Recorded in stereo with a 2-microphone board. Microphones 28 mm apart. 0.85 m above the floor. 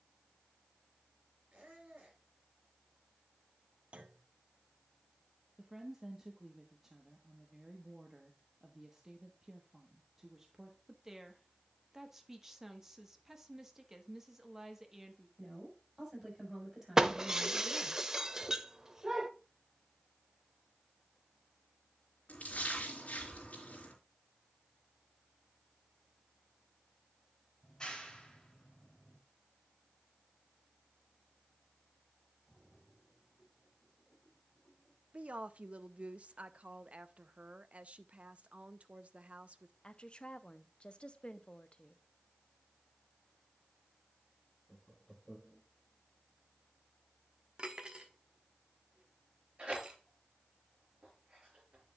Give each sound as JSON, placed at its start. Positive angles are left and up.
{"t": 1.5, "sound": "a squeak", "side_deg": -60, "distance_m": 4.0}
{"t": 3.9, "sound": "a clunk", "side_deg": -50, "distance_m": 1.0}
{"t": 5.6, "sound": "a woman speaking", "side_deg": -15, "distance_m": 1.1}
{"t": 10.9, "sound": "a woman speaking", "side_deg": -15, "distance_m": 1.1}
{"t": 15.4, "sound": "a woman speaking", "side_deg": -15, "distance_m": 5.0}
{"t": 17.0, "sound": "breaking glass", "side_deg": -25, "distance_m": 0.6}
{"t": 22.3, "sound": "a splash", "side_deg": 65, "distance_m": 3.5}
{"t": 27.6, "sound": "a clap", "side_deg": 30, "distance_m": 3.0}
{"t": 32.5, "sound": "a splash", "side_deg": 5, "distance_m": 4.5}
{"t": 35.1, "sound": "a woman speaking", "side_deg": -50, "distance_m": 0.6}
{"t": 39.8, "sound": "a woman speaking", "side_deg": 40, "distance_m": 0.7}
{"t": 44.7, "sound": "laughter", "side_deg": 10, "distance_m": 1.2}
{"t": 47.6, "sound": "cutlery clinking", "side_deg": -35, "distance_m": 1.1}
{"t": 49.6, "sound": "tearing paper", "side_deg": -40, "distance_m": 6.0}